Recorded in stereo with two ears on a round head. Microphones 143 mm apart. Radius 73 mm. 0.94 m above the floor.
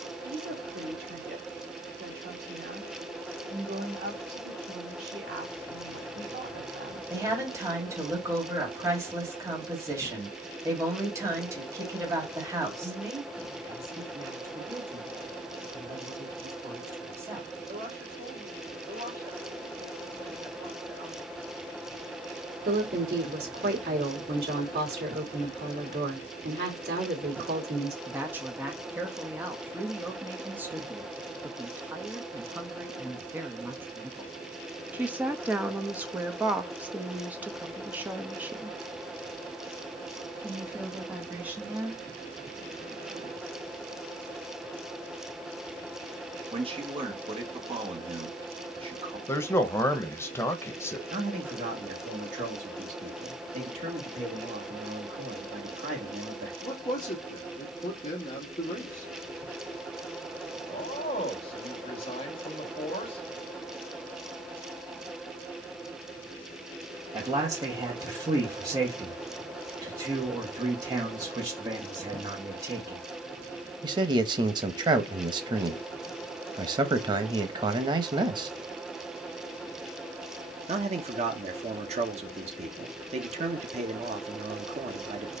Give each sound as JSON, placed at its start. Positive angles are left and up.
{"t": 0.2, "sound": "a woman speaking", "side_deg": -70, "distance_m": 1.9}
{"t": 7.1, "sound": "a woman speaking", "side_deg": -20, "distance_m": 2.0}
{"t": 12.8, "sound": "a woman speaking", "side_deg": -20, "distance_m": 1.9}
{"t": 17.7, "sound": "a woman speaking", "side_deg": -60, "distance_m": 3.0}
{"t": 22.6, "sound": "a woman speaking", "side_deg": -70, "distance_m": 2.5}
{"t": 28.1, "sound": "a woman speaking", "side_deg": -10, "distance_m": 0.9}
{"t": 34.9, "sound": "a woman speaking", "side_deg": -10, "distance_m": 0.8}
{"t": 40.4, "sound": "a woman speaking", "side_deg": -10, "distance_m": 1.2}
{"t": 46.5, "sound": "a man speaking", "side_deg": -35, "distance_m": 1.5}
{"t": 49.3, "sound": "a man speaking", "side_deg": 15, "distance_m": 0.7}
{"t": 51.1, "sound": "a man speaking", "side_deg": -50, "distance_m": 1.7}
{"t": 56.6, "sound": "a man speaking", "side_deg": 30, "distance_m": 1.6}
{"t": 60.6, "sound": "a man speaking", "side_deg": 35, "distance_m": 1.7}
{"t": 67.1, "sound": "a man speaking", "side_deg": -25, "distance_m": 1.3}
{"t": 73.8, "sound": "a man speaking", "side_deg": -25, "distance_m": 0.7}
{"t": 80.7, "sound": "a man speaking", "side_deg": -40, "distance_m": 0.8}